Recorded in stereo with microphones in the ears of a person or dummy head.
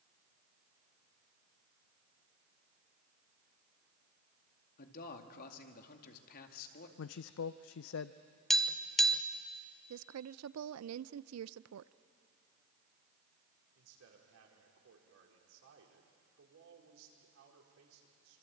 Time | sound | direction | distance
4.8 | a man speaking | 50° left (ahead or behind) | 2 m
7.0 | a man speaking | 75° left (ahead or behind) | 0.5 m
8.5 | tapping | 5° left (ahead or behind) | 0.8 m
9.9 | a woman speaking | 80° right | 0.5 m
13.8 | a man speaking | 75° right (ahead or behind) | 4 m